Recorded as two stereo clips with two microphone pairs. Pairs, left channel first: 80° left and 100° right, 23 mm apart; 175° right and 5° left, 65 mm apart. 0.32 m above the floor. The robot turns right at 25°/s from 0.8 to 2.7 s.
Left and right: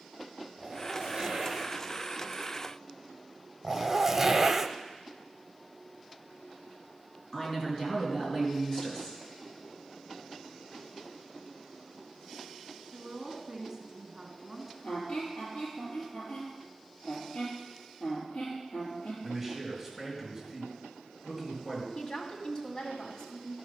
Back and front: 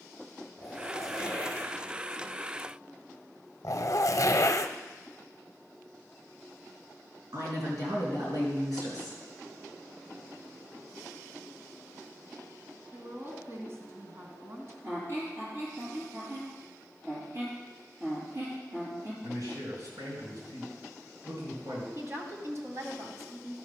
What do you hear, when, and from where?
0.6 s a zipper: 80° right, 1.7 m; by 1.8 s 55° right, 1.7 m
3.6 s a zipper: 175° right, 0.5 m
7.3 s a woman speaking: 15° left, 4 m
12.9 s a woman speaking: 35° right, 2.5 m
14.8 s a squeak: 55° left, 4 m
19.2 s a man speaking: 10° right, 4.5 m
21.9 s a woman speaking: 40° left, 2.0 m